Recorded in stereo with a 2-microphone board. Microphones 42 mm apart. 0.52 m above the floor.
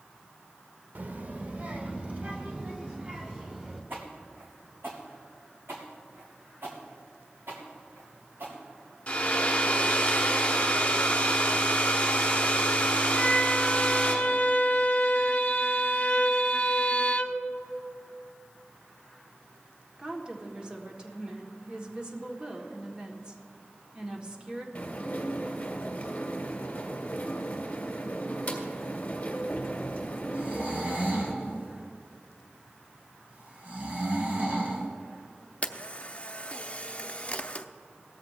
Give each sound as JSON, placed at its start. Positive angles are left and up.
{"t": 0.9, "sound": "a child speaking", "side_deg": -50, "distance_m": 0.8}
{"t": 3.9, "sound": "footsteps", "side_deg": -60, "distance_m": 2.0}
{"t": 9.1, "sound": "a hair dryer", "side_deg": 35, "distance_m": 1.9}
{"t": 13.2, "sound": "a violin", "side_deg": 35, "distance_m": 0.5}
{"t": 20.0, "sound": "a woman speaking", "side_deg": -20, "distance_m": 1.4}
{"t": 24.8, "sound": "dishes clattering", "side_deg": 35, "distance_m": 1.7}
{"t": 30.3, "sound": "snoring", "side_deg": -35, "distance_m": 2.0}
{"t": 35.6, "sound": "a camera shutter", "side_deg": 30, "distance_m": 0.5}